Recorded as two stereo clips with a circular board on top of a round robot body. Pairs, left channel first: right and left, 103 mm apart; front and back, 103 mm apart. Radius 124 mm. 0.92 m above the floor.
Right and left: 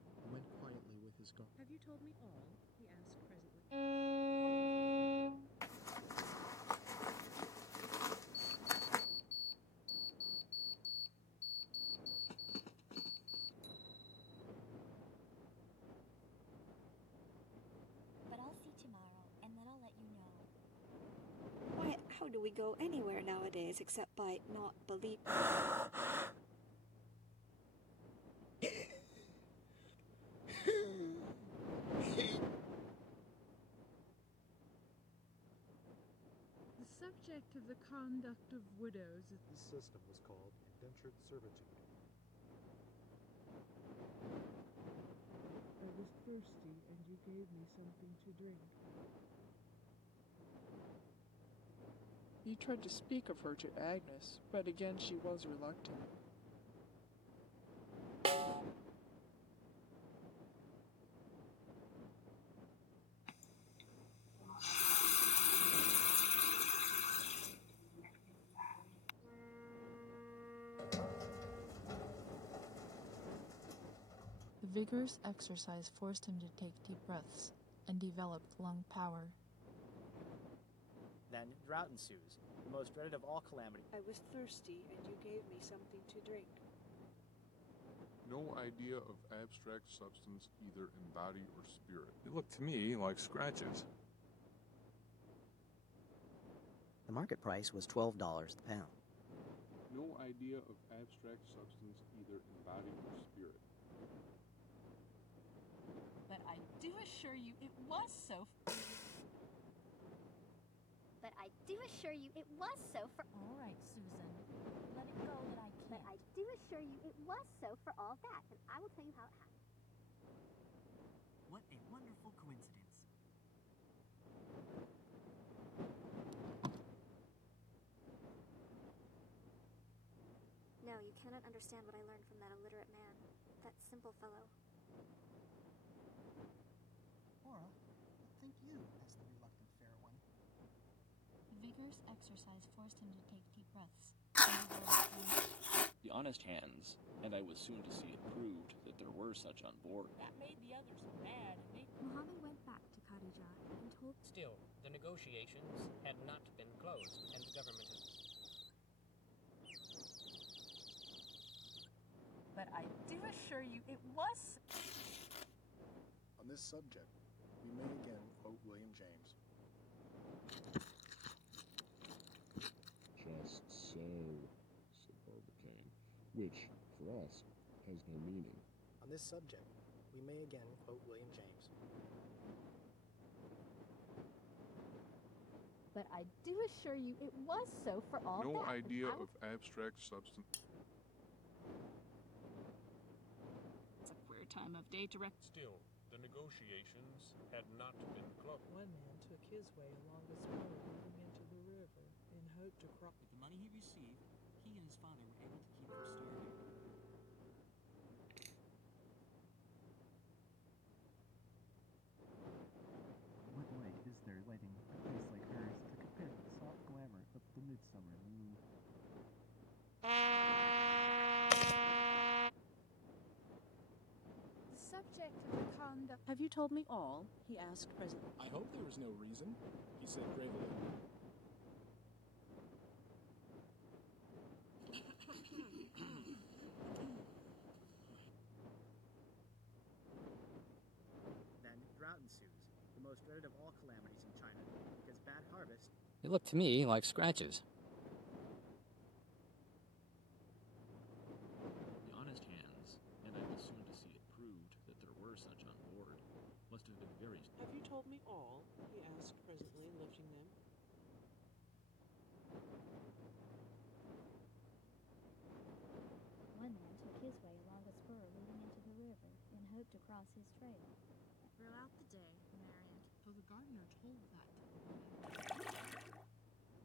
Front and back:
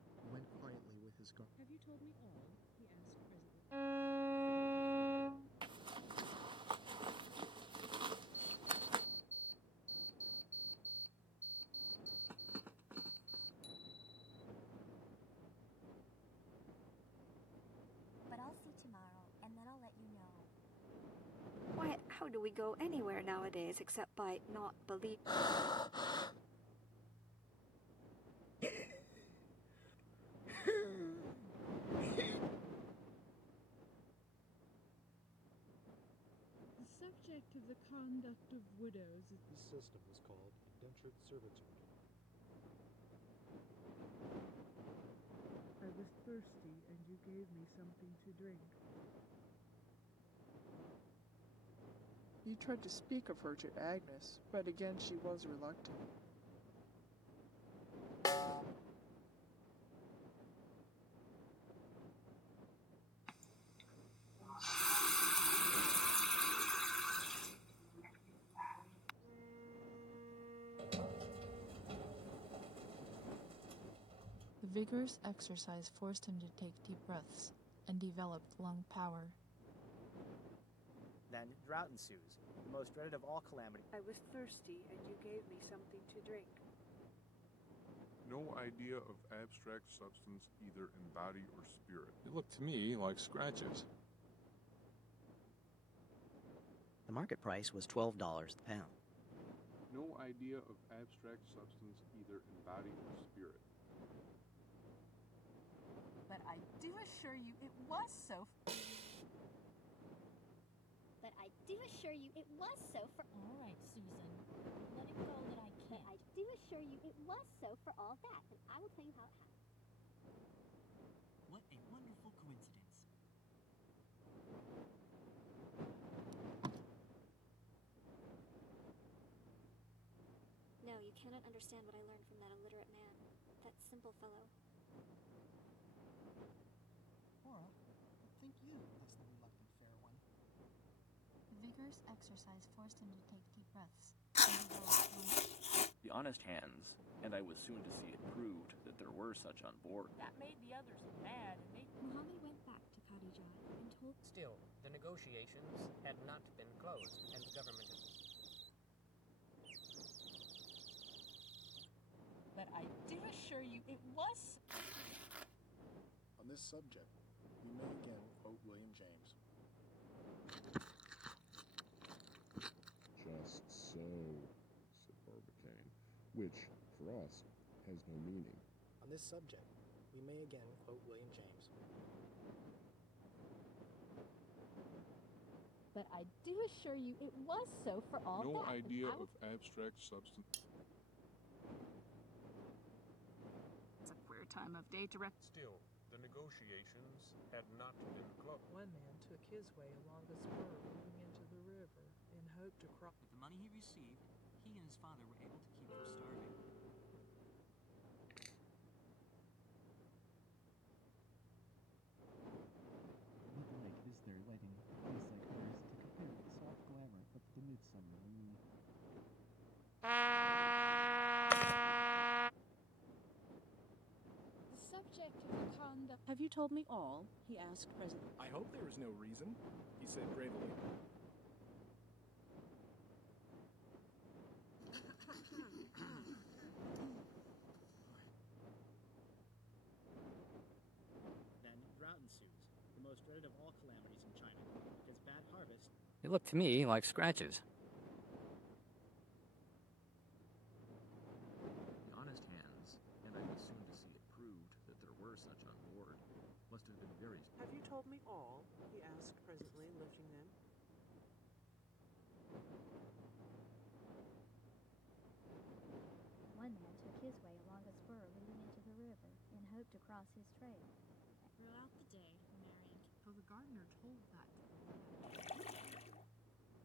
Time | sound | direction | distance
0.2 | a man speaking | 130° left | ?
1.6 | a woman speaking | 5° right | ?
3.7 | a violin | 110° left | ?
5.6 | a zipper | 145° right | ?
8.3 | an alarm clock | 105° right | ?
13.6 | a bicycle bell | 30° left | ?
18.3 | a woman speaking | 65° left | ?
21.8 | a woman speaking | 105° left | ?
25.3 | breathing | 30° left | ?
28.6 | a gasp | 70° right | ?
36.8 | a woman speaking | 5° right | ?
39.5 | a man speaking | 150° right | ?
45.8 | a woman speaking | 70° left | ?
52.5 | a woman speaking | 125° right | ?
58.2 | a snare drum | 55° left | ?
63.3 | a running tap | 85° right | ?
69.2 | a flute | 165° left | ?
70.8 | a sliding door | 150° right | ?
74.6 | a woman speaking | 135° left | ?
81.3 | a man speaking | 50° right | ?
83.9 | a woman speaking | 75° right | ?
88.2 | a man speaking | 60° right | ?
92.2 | a man speaking | 145° right | ?
97.1 | a man speaking | 80° right | ?
99.9 | a man speaking | 100° right | ?
106.3 | a woman speaking | 65° right | ?
108.7 | a snare drum | 155° right | ?
111.2 | a woman speaking | 5° left | ?
113.3 | a woman speaking | 25° right | ?
115.9 | a woman speaking | 25° right | ?
121.5 | a man speaking | 20° right | ?
126.3 | tape being pulled | 135° left | ?
130.8 | a woman speaking | 155° left | ?
137.4 | a man speaking | 35° left | ?
141.5 | a woman speaking | 125° left | ?
144.3 | chewing | 15° right | ?
146.0 | a man speaking | 70° left | ?
150.2 | a woman speaking | 75° left | ?
152.0 | a woman speaking | 30° right | ?
154.2 | a man speaking | 125° right | ?
157.0 | a bird | 175° left | ?
162.6 | a woman speaking | 20° right | ?
164.7 | tearing paper | 105° right | ?
166.4 | a man speaking | 40° right | ?
170.5 | chewing | 100° right | ?
173.2 | a man speaking | 60° left | ?
179.0 | a man speaking | 140° right | ?
185.9 | a woman speaking | 40° right | ?
188.3 | a man speaking | 5° right | ?
190.5 | cutlery clinking | 160° right | ?
194.1 | a woman speaking | 115° left | ?
195.4 | a man speaking | 55° right | ?
198.7 | a woman speaking | 85° right | ?
203.2 | a man speaking | 85° left | ?
205.9 | a piano | 30° left | ?
208.3 | crushing | 80° left | ?
213.4 | a man speaking | 160° left | ?
220.0 | a trumpet | 105° left | ?
221.5 | chewing | 75° right | ?
224.7 | a woman speaking | 30° right | ?
226.3 | a woman speaking | 140° right | ?
228.4 | a man speaking | 110° left | ?
234.8 | throat clearing | 55° left | ?
241.6 | a man speaking | 30° left | ?
246.2 | a man speaking | 110° left | ?
252.1 | a man speaking | 60° right | ?
257.6 | a woman speaking | 115° left | ?
259.6 | writing | 85° right | ?
266.5 | a woman speaking | 80° right | ?
271.6 | a woman speaking | 35° right | ?
273.2 | a woman speaking | 110° right | ?
275.2 | a splash | straight ahead | ?